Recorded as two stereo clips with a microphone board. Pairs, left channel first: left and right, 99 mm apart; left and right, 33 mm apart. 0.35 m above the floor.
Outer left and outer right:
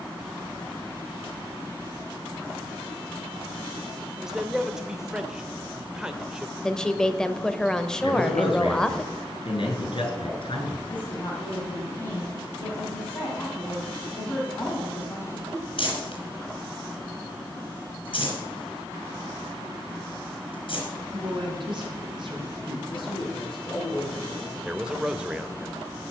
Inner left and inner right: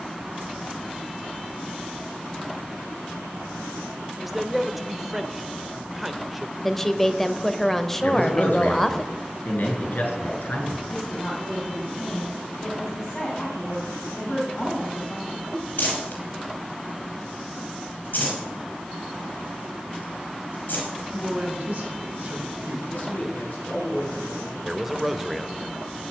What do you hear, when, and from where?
4.2 s a man speaking: 5° right (ahead or behind), 1.1 m
6.6 s a woman speaking: 5° left (ahead or behind), 1.1 m
8.0 s a man speaking: 60° left (ahead or behind), 7 m
10.9 s a woman speaking: 25° left (ahead or behind), 3.5 m
15.8 s crumpling: 60° left (ahead or behind), 6 m
21.1 s a man speaking: 55° right (ahead or behind), 5 m
22.9 s a man speaking: 55° left (ahead or behind), 8 m
24.6 s a man speaking: 10° right (ahead or behind), 1.0 m